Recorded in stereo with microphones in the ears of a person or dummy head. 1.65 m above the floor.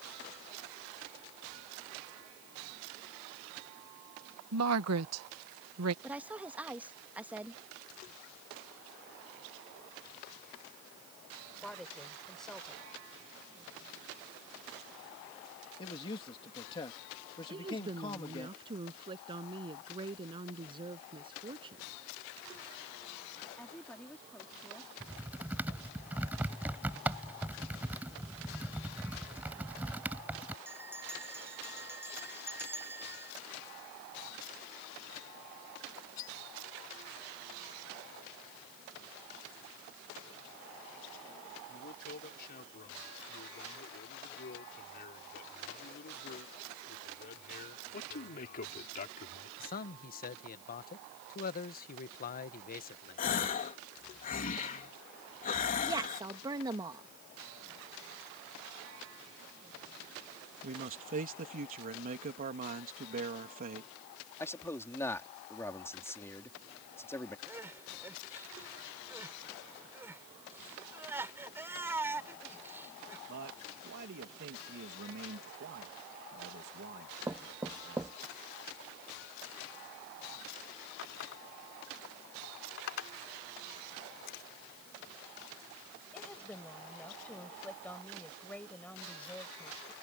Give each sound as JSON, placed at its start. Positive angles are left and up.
{"t": 4.5, "sound": "a woman speaking", "side_deg": -85}
{"t": 6.0, "sound": "a woman speaking", "side_deg": -10}
{"t": 11.6, "sound": "a woman speaking", "side_deg": 5}
{"t": 15.8, "sound": "a man speaking", "side_deg": 25}
{"t": 17.5, "sound": "a woman speaking", "side_deg": -25}
{"t": 23.6, "sound": "a woman speaking", "side_deg": 10}
{"t": 25.0, "sound": "typing on a keyboard", "side_deg": -5}
{"t": 30.6, "sound": "a bell", "side_deg": -10}
{"t": 36.2, "sound": "cutlery clinking", "side_deg": 15}
{"t": 41.7, "sound": "a man speaking", "side_deg": 55}
{"t": 47.9, "sound": "a man speaking", "side_deg": 50}
{"t": 49.6, "sound": "a man speaking", "side_deg": 45}
{"t": 53.2, "sound": "a gasp", "side_deg": 45}
{"t": 55.8, "sound": "a woman speaking", "side_deg": -20}
{"t": 60.6, "sound": "a man speaking", "side_deg": -45}
{"t": 64.4, "sound": "a man speaking", "side_deg": 15}
{"t": 67.5, "sound": "crying", "side_deg": -10}
{"t": 73.3, "sound": "a man speaking", "side_deg": -60}
{"t": 77.3, "sound": "knocking", "side_deg": -10}
{"t": 81.0, "sound": "a running tap", "side_deg": 65}
{"t": 86.1, "sound": "a woman speaking", "side_deg": 5}